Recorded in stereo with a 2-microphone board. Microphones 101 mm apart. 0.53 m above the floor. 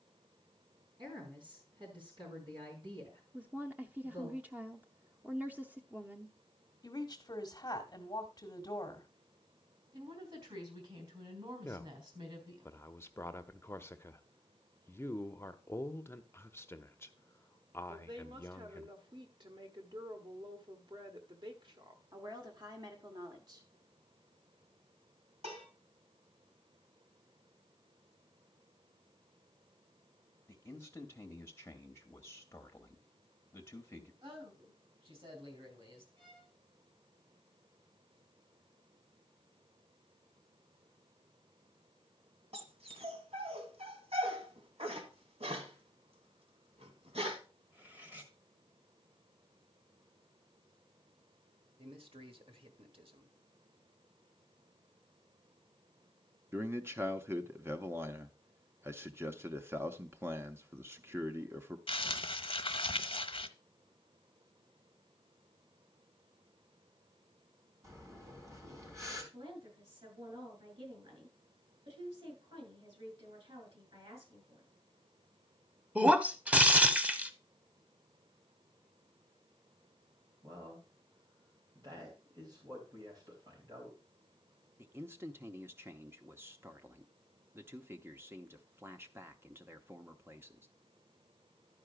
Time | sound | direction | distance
1.0 | a woman speaking | 60° right (ahead or behind) | 4 m
3.3 | a woman speaking | 15° right (ahead or behind) | 0.7 m
6.8 | a woman speaking | 40° left (ahead or behind) | 1.5 m
9.9 | a woman speaking | 55° right (ahead or behind) | 3.5 m
11.6 | a man speaking | 25° left (ahead or behind) | 0.7 m
17.9 | a woman speaking | 50° right (ahead or behind) | 1.5 m
22.1 | a woman speaking | 45° right (ahead or behind) | 1.7 m
25.4 | dishes clattering | 75° right (ahead or behind) | 3.5 m
30.5 | a man speaking | 20° left (ahead or behind) | 1.1 m
34.2 | a man speaking | 65° right (ahead or behind) | 5.5 m
36.2 | a violin | 70° right (ahead or behind) | 5.5 m
42.5 | a dog barking | 75° right (ahead or behind) | 1.4 m
47.7 | cutlery clinking | 20° right (ahead or behind) | 1.6 m
51.8 | a man speaking | 70° right (ahead or behind) | 1.6 m
56.5 | a man speaking | 25° right (ahead or behind) | 0.8 m
61.9 | crumpling | 65° left (ahead or behind) | 0.7 m
67.8 | breathing | 30° right (ahead or behind) | 3.5 m
69.3 | a woman speaking | 65° right (ahead or behind) | 7 m
76.0 | breaking glass | 15° right (ahead or behind) | 0.6 m
80.4 | a man speaking | 40° right (ahead or behind) | 3 m
84.8 | a man speaking | 25° right (ahead or behind) | 0.8 m